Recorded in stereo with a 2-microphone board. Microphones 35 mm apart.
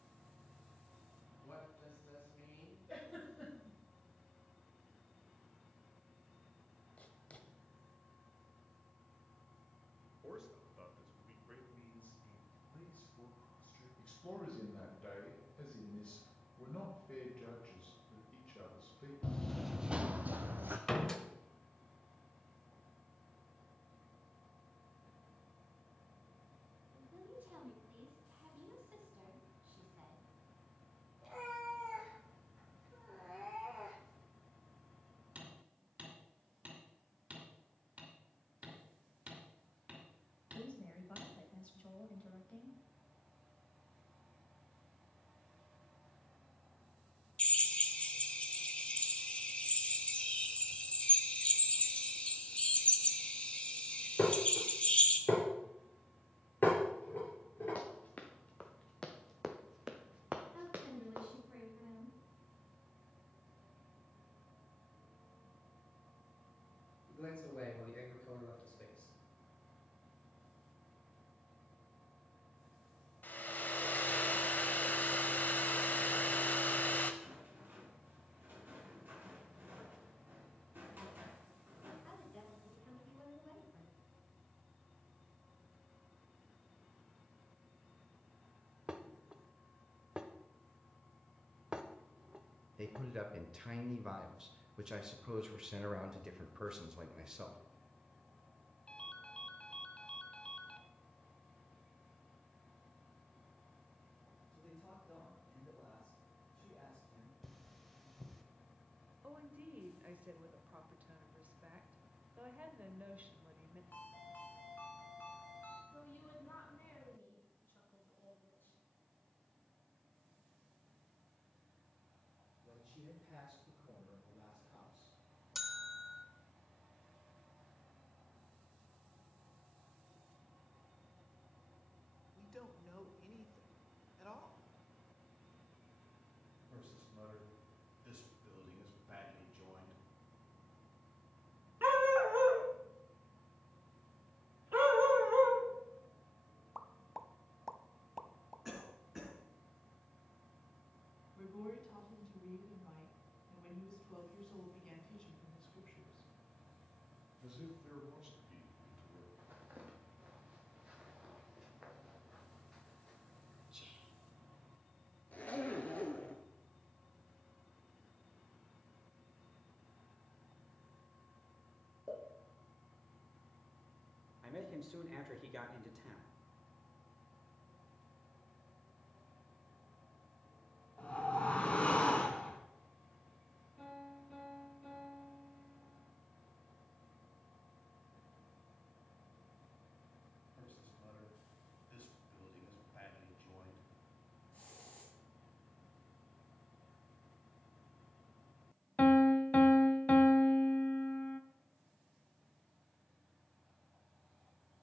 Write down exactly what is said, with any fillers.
What does this mean? Horsepower thought this would be greatly in place for cross-training. Explorers in that day, as in this, were not fair judges of each other's feet. Will you tell me, please, have you a sister? She said. Who's Mary Bartlett? Asked Joel, interrupting. How tenderly she prayed for them. He glanced away while the agricola left his face. How the devil did he come to be one of the wedding party? They put it up in tiny vials, which I suppose were sent around to different persons like myself. So they talked on, and at last, she asked him. Oh, indeed, I said with a proper tone of respect, though I hadn't a notion what he meant. So you would not marry me, chuckled the old witch. When she had passed the corner of the last house, we don't know anything at all. Persis muttered, this building is badly joined. Gregory taught him to read and write, and when he was twelve years old began teaching him the scriptures. As if there must be, interrupted. I met him soon after he got into town. Persis muttered, this building is badly joined.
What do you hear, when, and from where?
1.4 s a woman speaking: 65° left (ahead or behind), 3 m
2.9 s a giggle: centre (ahead or behind), 6 m
7.0 s writing: 45° left (ahead or behind), 0.9 m
10.2 s a man speaking: 15° right (ahead or behind), 1.5 m
11.7 s a man speaking: 45° left (ahead or behind), 3.5 m
14.0 s a man speaking: 30° left (ahead or behind), 1.9 m
19.2 s running footsteps: 30° left (ahead or behind), 0.6 m; by 20.8 s 70° right (ahead or behind), 1.0 m
20.9 s a door slam: 20° left (ahead or behind), 1.0 m
26.9 s a woman speaking: 50° right (ahead or behind), 2.5 m
31.2 s a cat meowing: 10° right (ahead or behind), 5 m
35.4 s hammering: 40° right (ahead or behind), 2.5 m
40.5 s a woman speaking: 35° left (ahead or behind), 2 m
47.4 s a drill: 35° left (ahead or behind), 0.8 m
54.2 s dishes clattering: 55° left (ahead or behind), 4 m
57.8 s running footsteps: 45° left (ahead or behind), 1.9 m; by 61.3 s 65° right (ahead or behind), 1.7 m
60.5 s a woman speaking: 35° right (ahead or behind), 3 m
67.1 s a man speaking: 30° left (ahead or behind), 5 m
73.2 s a hair dryer: 55° left (ahead or behind), 0.7 m
77.2 s a rattle: 60° right (ahead or behind), 3 m
82.0 s a woman speaking: 15° left (ahead or behind), 4 m
88.9 s dishes clattering: 20° right (ahead or behind), 0.7 m
92.8 s a man speaking: 15° right (ahead or behind), 0.9 m
98.9 s a ringtone: 35° left (ahead or behind), 0.6 m
104.5 s a man speaking: 15° left (ahead or behind), 2 m
107.4 s cutlery clinking: 5° left (ahead or behind), 1.0 m
109.2 s a woman speaking: 40° right (ahead or behind), 1.0 m
113.9 s a ringtone: 60° left (ahead or behind), 1.8 m
115.9 s a woman speaking: 70° left (ahead or behind), 2.5 m
122.6 s a man speaking: 20° right (ahead or behind), 5 m
125.5 s a bell: 5° right (ahead or behind), 0.7 m
132.3 s a man speaking: 15° left (ahead or behind), 0.8 m
136.7 s a man speaking: 25° right (ahead or behind), 2 m
141.8 s a dog barking: 70° right (ahead or behind), 1.3 m
146.8 s a pop: 10° left (ahead or behind), 0.5 m
148.7 s a cough: 10° right (ahead or behind), 4 m
151.4 s a woman speaking: 20° left (ahead or behind), 2.5 m
157.4 s a man speaking: 20° right (ahead or behind), 3 m
159.4 s footsteps: 60° right (ahead or behind), 3.5 m; by 163.6 s 15° left (ahead or behind), 4 m
163.7 s whispering: 15° right (ahead or behind), 1.5 m
165.3 s a zipper: 45° left (ahead or behind), 0.9 m
172.1 s a pop: 25° right (ahead or behind), 3.5 m
174.4 s a man speaking: 5° right (ahead or behind), 0.9 m
181.0 s a whoosh: 40° left (ahead or behind), 1.0 m
183.8 s a piano: 10° left (ahead or behind), 4.5 m
190.6 s a man speaking: 50° left (ahead or behind), 2 m
194.5 s a hiss: 40° left (ahead or behind), 3 m
199.0 s a piano: 45° left (ahead or behind), 0.5 m